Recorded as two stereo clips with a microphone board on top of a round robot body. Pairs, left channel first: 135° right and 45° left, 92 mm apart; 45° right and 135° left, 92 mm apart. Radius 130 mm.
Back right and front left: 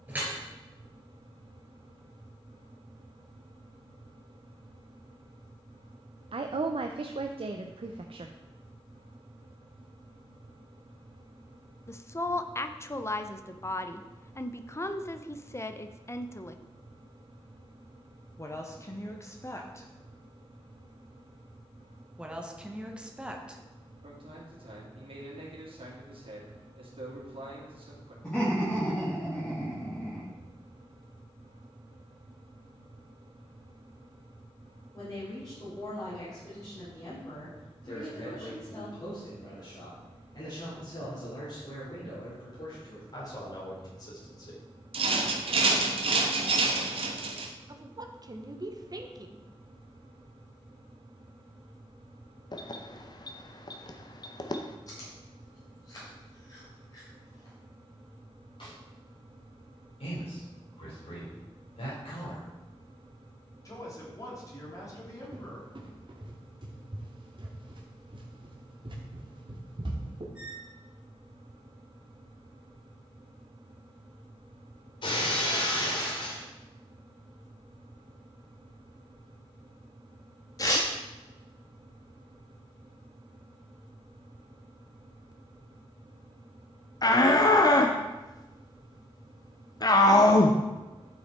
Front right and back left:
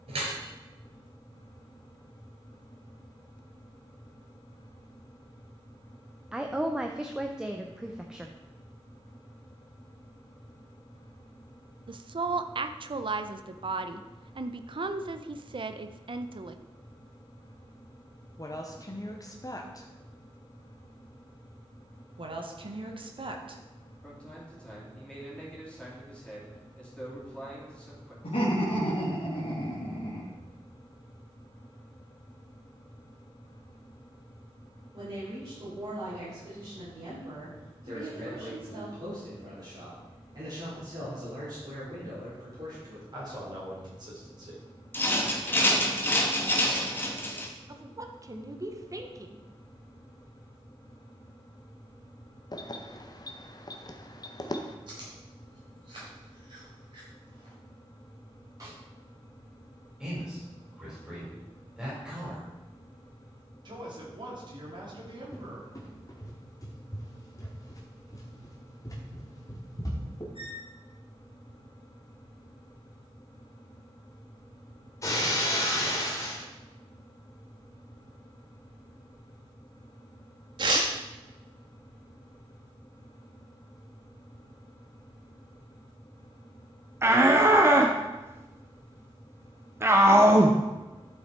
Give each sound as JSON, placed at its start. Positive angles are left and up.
{"t": 0.1, "sound": "dripping", "azimuth_deg": 120, "distance_m": 3.0}
{"t": 6.3, "sound": "a woman speaking", "azimuth_deg": 55, "distance_m": 0.6}
{"t": 11.9, "sound": "a woman speaking", "azimuth_deg": 165, "distance_m": 0.7}
{"t": 18.4, "sound": "a woman speaking", "azimuth_deg": -85, "distance_m": 1.1}
{"t": 22.2, "sound": "a woman speaking", "azimuth_deg": 125, "distance_m": 1.3}
{"t": 24.0, "sound": "a man speaking", "azimuth_deg": 35, "distance_m": 3.0}
{"t": 28.2, "sound": "laughter", "azimuth_deg": -55, "distance_m": 1.9}
{"t": 34.9, "sound": "a woman speaking", "azimuth_deg": 180, "distance_m": 5.5}
{"t": 37.9, "sound": "a man speaking", "azimuth_deg": 180, "distance_m": 4.5}
{"t": 43.1, "sound": "a man speaking", "azimuth_deg": 180, "distance_m": 4.0}
{"t": 44.9, "sound": "a rattle", "azimuth_deg": 25, "distance_m": 0.9}
{"t": 47.7, "sound": "a woman speaking", "azimuth_deg": 85, "distance_m": 1.2}
{"t": 52.5, "sound": "keys jangling", "azimuth_deg": -95, "distance_m": 0.8}
{"t": 54.9, "sound": "chewing", "azimuth_deg": 175, "distance_m": 4.0}
{"t": 58.6, "sound": "a snare drum", "azimuth_deg": -170, "distance_m": 4.5}
{"t": 60.0, "sound": "a man speaking", "azimuth_deg": -145, "distance_m": 4.5}
{"t": 63.6, "sound": "a man speaking", "azimuth_deg": 170, "distance_m": 3.0}
{"t": 65.3, "sound": "a cupboard door", "azimuth_deg": 10, "distance_m": 1.4}
{"t": 70.3, "sound": "a squeak", "azimuth_deg": -35, "distance_m": 1.4}
{"t": 75.0, "sound": "breaking glass", "azimuth_deg": -105, "distance_m": 1.5}
{"t": 80.6, "sound": "tearing paper", "azimuth_deg": 175, "distance_m": 0.6}
{"t": 87.0, "sound": "a shout", "azimuth_deg": -170, "distance_m": 0.8}